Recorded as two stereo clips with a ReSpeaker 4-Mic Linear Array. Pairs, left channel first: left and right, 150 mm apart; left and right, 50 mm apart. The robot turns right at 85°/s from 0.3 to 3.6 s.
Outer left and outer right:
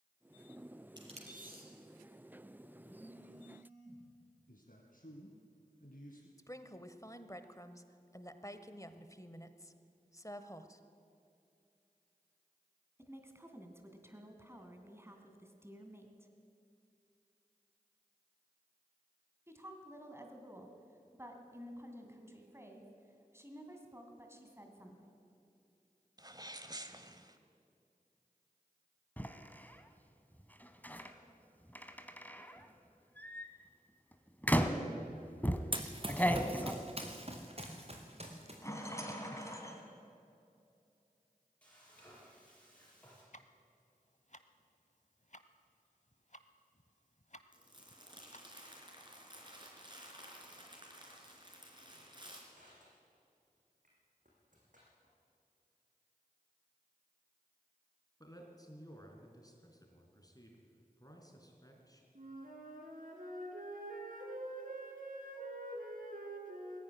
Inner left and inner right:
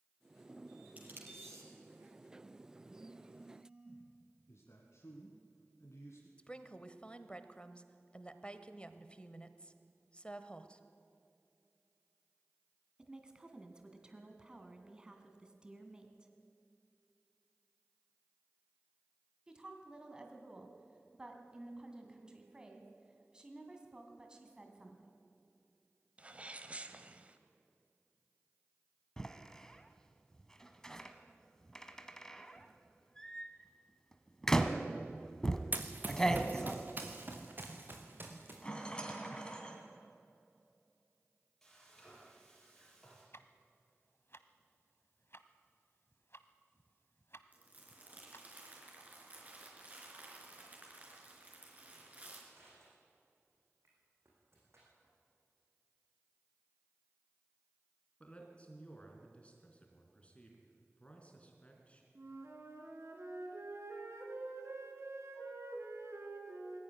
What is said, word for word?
Is that true? And do you... Sprinkle with fine breadcrumbs and let bake in the oven a few minutes. Serve hot. It makes covenants with eternal power in behalf of this dear mate. She talked little as a rule, but in the pungent country phrase, she never spoke but she said something. Okay. But let Signora, the distressed one, proceed, for I suspect she...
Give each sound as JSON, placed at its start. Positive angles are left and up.
{"t": 1.0, "sound": "tape being pulled", "side_deg": -30, "distance_m": 4.0}
{"t": 2.8, "sound": "a phone buzzing", "azimuth_deg": 160, "distance_m": 7.5}
{"t": 4.5, "sound": "a man speaking", "side_deg": 65, "distance_m": 2.5}
{"t": 6.4, "sound": "a woman speaking", "side_deg": 20, "distance_m": 1.0}
{"t": 13.0, "sound": "a woman speaking", "side_deg": -15, "distance_m": 2.5}
{"t": 19.5, "sound": "a woman speaking", "side_deg": -15, "distance_m": 2.5}
{"t": 26.2, "sound": "a sneeze", "side_deg": -25, "distance_m": 1.2}
{"t": 29.2, "sound": "a door slam", "side_deg": 10, "distance_m": 1.2}
{"t": 35.7, "sound": "running footsteps", "side_deg": -35, "distance_m": 1.4}
{"t": 38.6, "sound": "a rattle", "side_deg": 20, "distance_m": 3.0}
{"t": 41.6, "sound": "frying", "side_deg": 10, "distance_m": 7.5}
{"t": 43.3, "sound": "ticking", "side_deg": 55, "distance_m": 0.8}
{"t": 47.5, "sound": "crumpling", "side_deg": -30, "distance_m": 4.0}
{"t": 52.5, "sound": "crushing", "side_deg": -60, "distance_m": 7.0}
{"t": 58.2, "sound": "a man speaking", "side_deg": 25, "distance_m": 3.5}
{"t": 62.1, "sound": "a flute", "side_deg": -65, "distance_m": 3.0}